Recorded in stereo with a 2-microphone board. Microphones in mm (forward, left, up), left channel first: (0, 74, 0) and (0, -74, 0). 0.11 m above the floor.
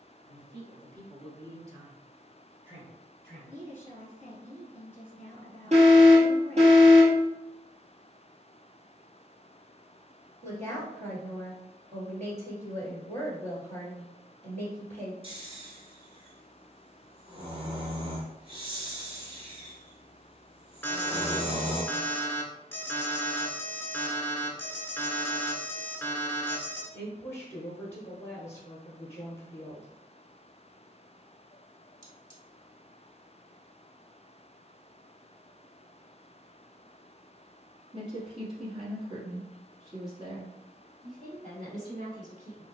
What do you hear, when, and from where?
0.2 s a man speaking: 30° right (ahead or behind), 1.8 m; by 3.5 s 5° right (ahead or behind), 2 m
3.5 s a woman speaking: 10° left (ahead or behind), 1.4 m
5.7 s an alarm: 45° right (ahead or behind), 1.7 m
10.4 s a woman speaking: 50° right (ahead or behind), 2.0 m
15.2 s snoring: 35° right (ahead or behind), 1.2 m
20.8 s an alarm: 15° left (ahead or behind), 0.8 m
26.9 s a woman speaking: 15° left (ahead or behind), 1.1 m
32.0 s cutlery clinking: 25° right (ahead or behind), 1.3 m
37.9 s a woman speaking: 30° right (ahead or behind), 1.2 m
41.0 s a woman speaking: 55° right (ahead or behind), 1.9 m